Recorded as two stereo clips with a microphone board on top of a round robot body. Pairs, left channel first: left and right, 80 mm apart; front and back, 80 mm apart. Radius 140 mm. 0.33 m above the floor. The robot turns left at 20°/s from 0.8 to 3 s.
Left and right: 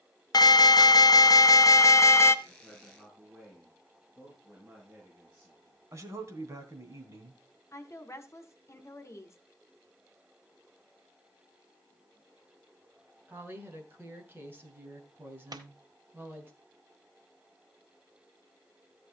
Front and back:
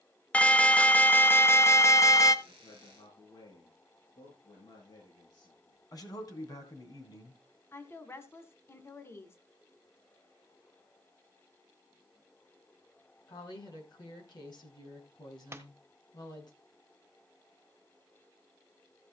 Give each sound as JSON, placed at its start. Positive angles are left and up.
{"t": 0.3, "sound": "an alarm", "azimuth_deg": 70, "distance_m": 1.0}
{"t": 2.5, "sound": "a man speaking", "azimuth_deg": -5, "distance_m": 6.5}
{"t": 5.9, "sound": "a man speaking", "azimuth_deg": -40, "distance_m": 3.5}
{"t": 7.7, "sound": "a woman speaking", "azimuth_deg": 50, "distance_m": 2.0}
{"t": 13.3, "sound": "a woman speaking", "azimuth_deg": -25, "distance_m": 4.5}
{"t": 15.5, "sound": "a pop", "azimuth_deg": -120, "distance_m": 1.6}